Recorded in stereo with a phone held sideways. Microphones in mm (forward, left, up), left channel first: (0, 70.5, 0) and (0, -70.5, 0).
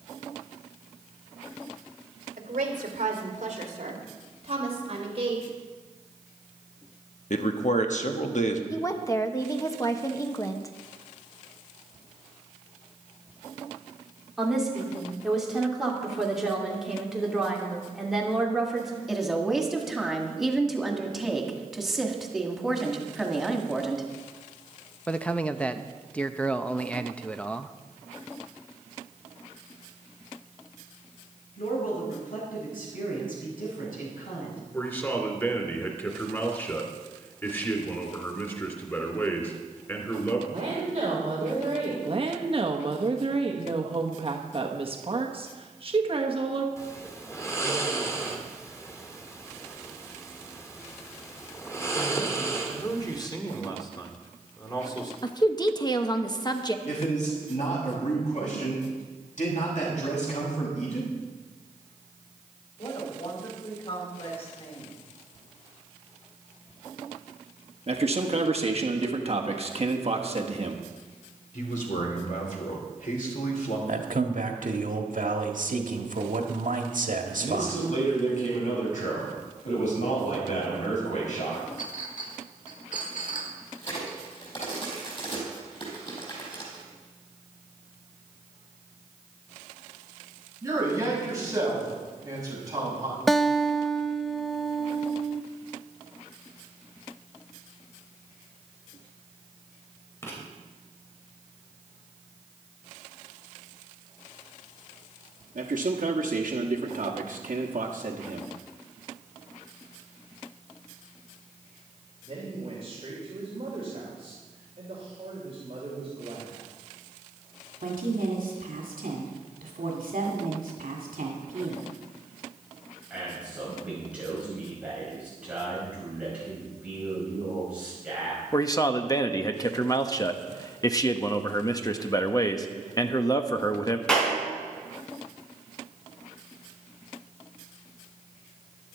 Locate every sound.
2.4 s a woman speaking: 70° right (ahead or behind), 2.5 m; by 5.5 s 40° right (ahead or behind), 3 m
7.3 s a man speaking: 60° left (ahead or behind), 1.2 m
8.7 s a woman speaking: 20° left (ahead or behind), 0.9 m
14.4 s a woman speaking: 5° right (ahead or behind), 2.5 m
19.1 s a woman speaking: centre (ahead or behind), 1.8 m
25.1 s a man speaking: 10° left (ahead or behind), 0.5 m
31.6 s a man speaking: 85° left, 6.5 m
34.7 s a man speaking: 15° left (ahead or behind), 2.5 m
40.5 s a woman speaking: 45° right (ahead or behind), 7 m
42.0 s a woman speaking: 40° right (ahead or behind), 1.2 m
46.8 s snoring: 20° left (ahead or behind), 1.8 m
52.7 s a man speaking: 30° left (ahead or behind), 2 m
55.2 s a woman speaking: 30° left (ahead or behind), 0.9 m
56.9 s a man speaking: 60° left (ahead or behind), 5.5 m
62.8 s a woman speaking: 45° left (ahead or behind), 5 m
67.9 s a man speaking: 50° right (ahead or behind), 1.4 m
71.5 s a man speaking: 70° left (ahead or behind), 3 m
73.9 s a man speaking: 70° right (ahead or behind), 1.7 m
77.4 s a man speaking: 60° left (ahead or behind), 6 m
81.8 s a clink: 65° left (ahead or behind), 1.7 m
83.8 s a crack: 35° left (ahead or behind), 4.5 m
90.6 s a man speaking: 25° right (ahead or behind), 6.5 m
93.3 s a guitar: centre (ahead or behind), 0.6 m
100.2 s writing: 20° left (ahead or behind), 3 m
105.5 s a man speaking: 70° right (ahead or behind), 1.2 m
112.2 s a man speaking: 45° right (ahead or behind), 3 m
117.8 s a woman speaking: 70° right (ahead or behind), 2 m
123.1 s a man speaking: 10° right (ahead or behind), 5 m
128.5 s a man speaking: 25° left (ahead or behind), 0.9 m
134.1 s a clap: 5° left (ahead or behind), 5.5 m